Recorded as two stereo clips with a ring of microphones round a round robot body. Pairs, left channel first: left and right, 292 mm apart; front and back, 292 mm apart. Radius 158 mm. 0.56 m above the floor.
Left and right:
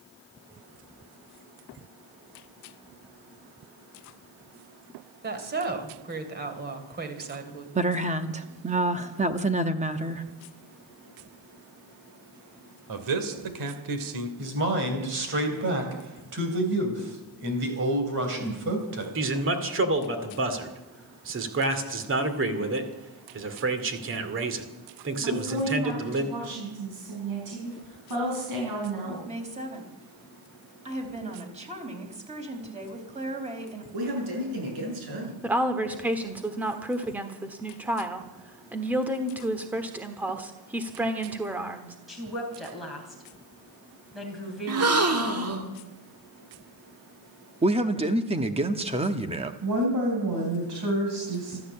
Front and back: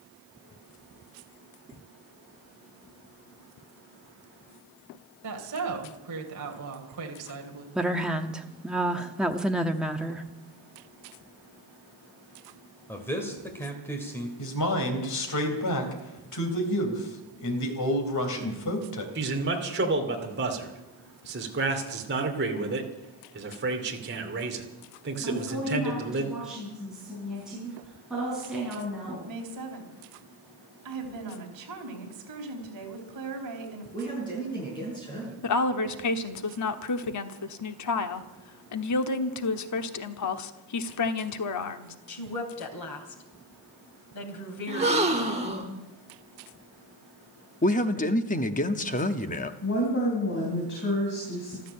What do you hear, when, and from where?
5.2 s a woman speaking: 145° right, 2.5 m
7.8 s a woman speaking: 95° right, 0.8 m
12.9 s a man speaking: 85° right, 1.9 m
14.4 s a man speaking: 35° right, 3 m
19.1 s a man speaking: 130° right, 2 m
25.2 s a woman speaking: 90° right, 5.5 m
29.2 s a woman speaking: 155° right, 4 m
33.9 s a man speaking: 75° right, 6.5 m
35.4 s a woman speaking: 5° right, 1.2 m
42.1 s a woman speaking: straight ahead, 3 m
44.7 s a gasp: 115° right, 1.2 m
47.6 s a man speaking: 35° right, 0.7 m
49.6 s a woman speaking: 55° right, 3.5 m